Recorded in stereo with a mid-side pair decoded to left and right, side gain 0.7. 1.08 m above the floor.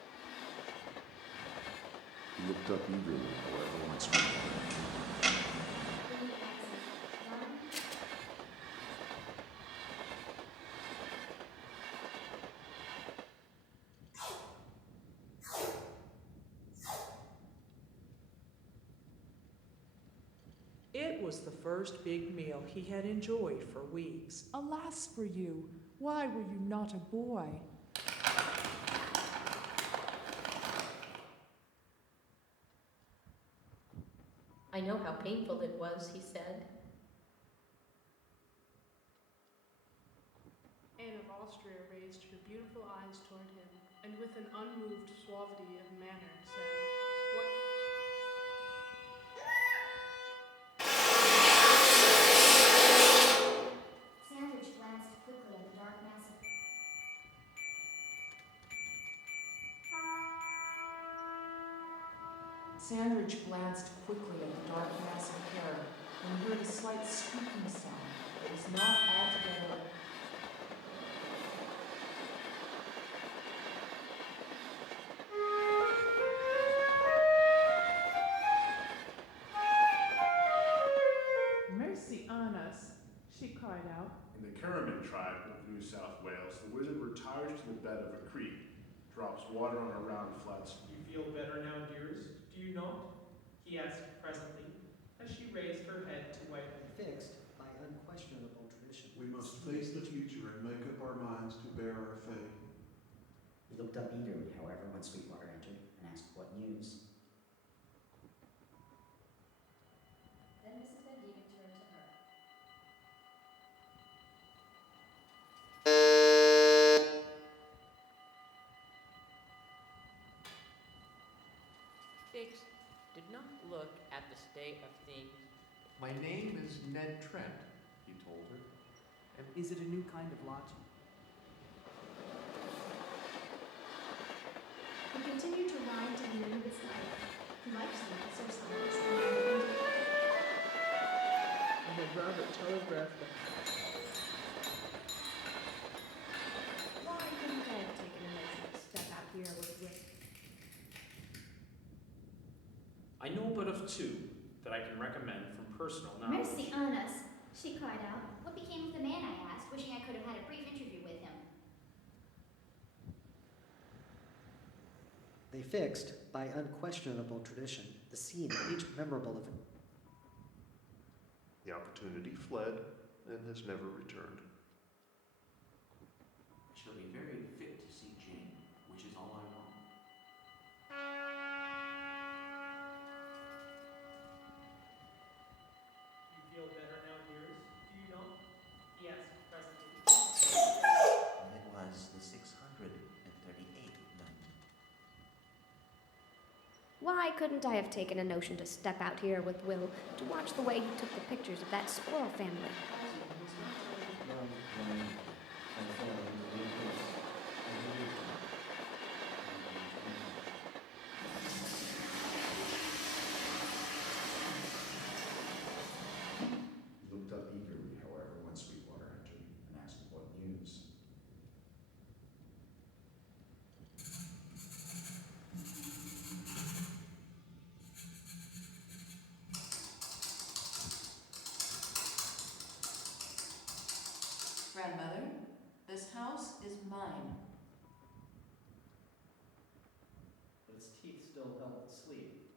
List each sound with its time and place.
2.4 s a man speaking: 40° right, 0.6 m
4.0 s ticking: 10° right, 1.1 m
6.1 s a woman speaking: 25° left, 1.9 m
7.7 s scissors: 20° left, 1.0 m
14.1 s tape being pulled: 40° left, 2.5 m
20.9 s a woman speaking: 20° right, 0.8 m
24.5 s a woman speaking: 10° right, 0.5 m
27.9 s crumpling: 70° right, 1.0 m
34.7 s a woman speaking: 20° left, 1.6 m
41.0 s a woman speaking: 15° left, 1.5 m
46.5 s a violin: 45° left, 1.8 m
49.4 s a baby crying: 40° left, 2 m
50.8 s a drill: 25° left, 0.9 m
54.2 s a woman speaking: 65° left, 2.5 m
56.4 s a ringtone: 65° left, 4 m
59.9 s a trumpet: 70° left, 1.1 m
62.8 s a woman speaking: 65° left, 1.8 m
68.8 s a chime: 60° left, 2.5 m
75.3 s a flute: 35° left, 3 m
81.7 s a woman speaking: 60° left, 0.6 m
84.3 s a man speaking: 60° left, 1.9 m
90.8 s a woman speaking: 65° left, 3.5 m
96.8 s a man speaking: 60° left, 1.9 m
99.2 s a man speaking: 50° left, 1.8 m
103.7 s a man speaking: 50° left, 3.5 m
110.6 s a woman speaking: 55° left, 3.5 m
115.8 s a buzzer: 40° left, 0.6 m
120.4 s a microwave: 45° left, 3 m
122.3 s a man speaking: 10° right, 0.9 m
126.0 s a man speaking: 70° left, 1.1 m
129.6 s a man speaking: 40° left, 0.6 m
135.1 s a woman speaking: 55° left, 2 m
138.7 s a flute: 15° left, 1.8 m
141.8 s a woman speaking: 40° right, 0.8 m
143.4 s a clink: 35° left, 2.5 m
147.0 s a woman speaking: 45° left, 0.9 m
148.9 s crushing: 35° left, 2.5 m
153.2 s a man speaking: 25° left, 1.6 m
156.2 s a woman speaking: 55° left, 2.0 m
158.4 s a woman speaking: 35° left, 2 m
165.5 s a man speaking: 10° left, 0.9 m
168.5 s a cough: 40° right, 0.9 m
171.7 s a man speaking: 15° left, 1.1 m
176.7 s a man speaking: 30° left, 3 m
180.9 s a trumpet: 40° left, 1.8 m
186.3 s a woman speaking: 65° left, 3 m
190.1 s a dog barking: 15° left, 1.5 m
191.4 s a man speaking: 15° left, 1.6 m
197.0 s a woman speaking: 35° left, 0.6 m
202.9 s a woman speaking: 30° left, 3.5 m
204.2 s a man speaking: 55° left, 2 m
211.2 s a toilet flushing: 70° left, 2 m
217.0 s a man speaking: 45° left, 4 m
224.0 s writing: 45° left, 1.4 m
229.5 s typing on a keyboard: 25° left, 3 m
234.7 s a woman speaking: 30° left, 3 m
240.7 s a man speaking: 70° left, 2.5 m